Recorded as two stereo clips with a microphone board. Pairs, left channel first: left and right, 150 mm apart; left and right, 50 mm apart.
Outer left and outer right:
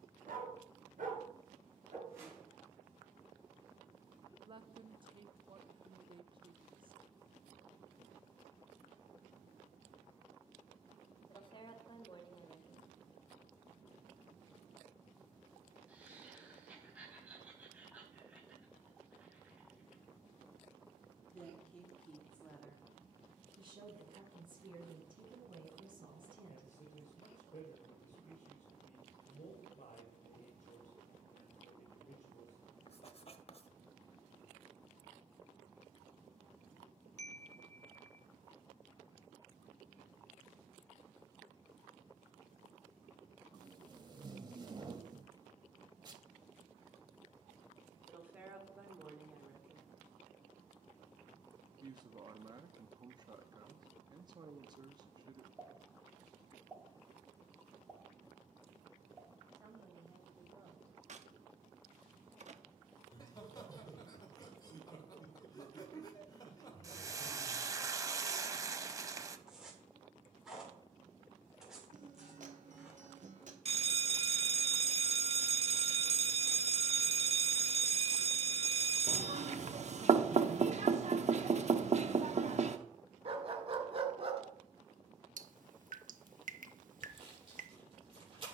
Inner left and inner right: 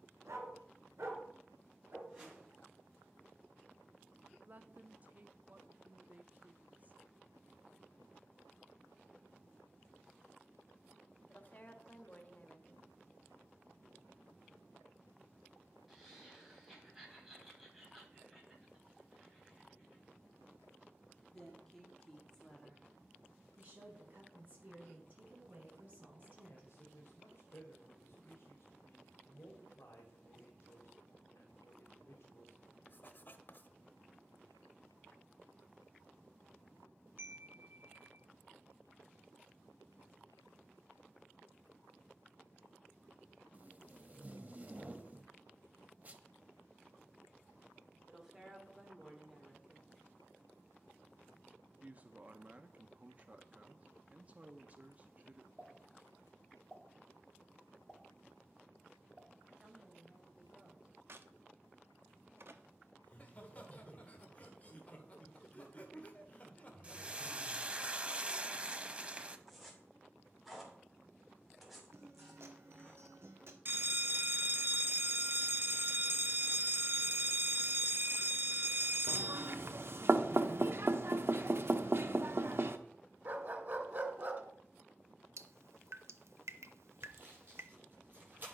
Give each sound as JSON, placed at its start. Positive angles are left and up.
{"t": 0.3, "sound": "a dog barking", "side_deg": -80, "distance_m": 3.0}
{"t": 2.1, "sound": "a whoosh", "side_deg": -20, "distance_m": 6.5}
{"t": 4.4, "sound": "a woman speaking", "side_deg": -35, "distance_m": 0.8}
{"t": 11.3, "sound": "a woman speaking", "side_deg": 35, "distance_m": 1.3}
{"t": 15.9, "sound": "laughter", "side_deg": -10, "distance_m": 4.5}
{"t": 21.3, "sound": "a woman speaking", "side_deg": 10, "distance_m": 1.5}
{"t": 23.6, "sound": "a woman speaking", "side_deg": -35, "distance_m": 5.0}
{"t": 26.5, "sound": "a man speaking", "side_deg": 60, "distance_m": 2.5}
{"t": 32.9, "sound": "writing", "side_deg": 45, "distance_m": 1.0}
{"t": 37.2, "sound": "a chime", "side_deg": -55, "distance_m": 0.5}
{"t": 43.5, "sound": "tape being pulled", "side_deg": -30, "distance_m": 1.0}
{"t": 48.1, "sound": "a woman speaking", "side_deg": -10, "distance_m": 2.5}
{"t": 51.8, "sound": "a man speaking", "side_deg": -30, "distance_m": 0.6}
{"t": 55.6, "sound": "a pop", "side_deg": -5, "distance_m": 1.8}
{"t": 59.6, "sound": "a woman speaking", "side_deg": -25, "distance_m": 3.0}
{"t": 61.1, "sound": "a crack", "side_deg": -55, "distance_m": 0.9}
{"t": 63.0, "sound": "laughter", "side_deg": 30, "distance_m": 2.5}
{"t": 66.8, "sound": "frying", "side_deg": -25, "distance_m": 0.8}
{"t": 69.5, "sound": "a zipper", "side_deg": -5, "distance_m": 3.0}
{"t": 71.9, "sound": "a guitar", "side_deg": -65, "distance_m": 1.6}
{"t": 73.7, "sound": "a bell", "side_deg": -45, "distance_m": 0.6}
{"t": 79.1, "sound": "knocking", "side_deg": -55, "distance_m": 0.8}
{"t": 83.2, "sound": "a dog barking", "side_deg": -40, "distance_m": 1.7}
{"t": 85.4, "sound": "dripping", "side_deg": -70, "distance_m": 0.7}
{"t": 87.0, "sound": "sawing", "side_deg": -40, "distance_m": 7.0}